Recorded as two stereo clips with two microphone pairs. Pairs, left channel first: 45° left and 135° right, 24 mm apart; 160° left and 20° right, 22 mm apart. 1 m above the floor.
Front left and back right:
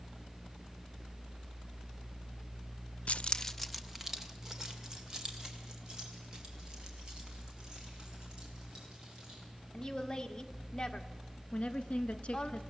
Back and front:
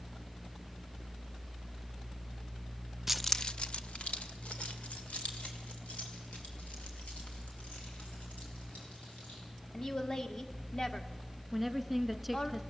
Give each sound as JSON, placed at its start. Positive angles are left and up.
{"t": 3.1, "sound": "keys jangling", "azimuth_deg": 55, "distance_m": 0.5}
{"t": 9.7, "sound": "a woman speaking", "azimuth_deg": 105, "distance_m": 1.8}
{"t": 11.5, "sound": "a woman speaking", "azimuth_deg": 65, "distance_m": 1.6}